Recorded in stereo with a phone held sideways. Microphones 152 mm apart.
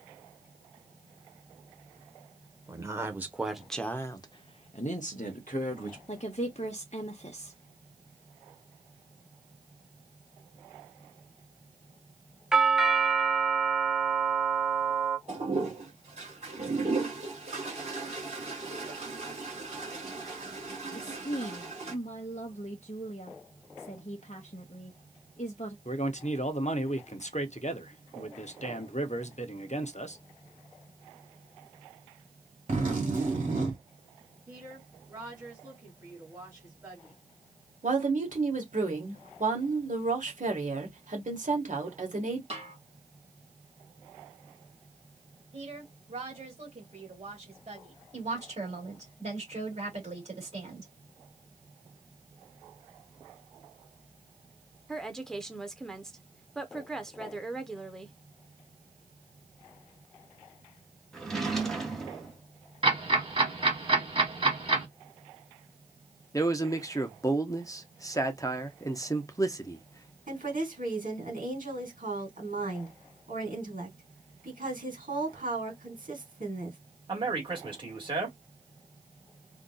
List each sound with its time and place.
2.7 s a woman speaking: 20° right (ahead or behind), 1.1 m; by 6.0 s 70° left (ahead or behind), 1.1 m
6.1 s a woman speaking: 50° left (ahead or behind), 0.7 m
12.5 s a doorbell: 5° right (ahead or behind), 0.5 m
15.3 s a toilet flushing: 50° right (ahead or behind), 2.5 m
20.9 s a woman speaking: 55° left (ahead or behind), 0.7 m
25.9 s a man speaking: 55° left (ahead or behind), 0.6 m
32.7 s a zipper: 55° right (ahead or behind), 2.5 m
34.5 s a woman speaking: 15° right (ahead or behind), 2.5 m
37.8 s a woman speaking: 60° right (ahead or behind), 1.5 m
42.5 s a snare drum: 45° right (ahead or behind), 1.6 m
45.5 s a woman speaking: 45° right (ahead or behind), 1.3 m
48.1 s a woman speaking: 50° right (ahead or behind), 2.5 m
54.9 s a woman speaking: 5° left (ahead or behind), 0.8 m
61.1 s a drawer: 5° left (ahead or behind), 1.0 m
62.8 s ticking: 40° right (ahead or behind), 1.6 m
66.3 s a man speaking: 25° left (ahead or behind), 0.7 m
70.3 s a woman speaking: 70° right (ahead or behind), 2.5 m
77.1 s a man speaking: 35° right (ahead or behind), 2 m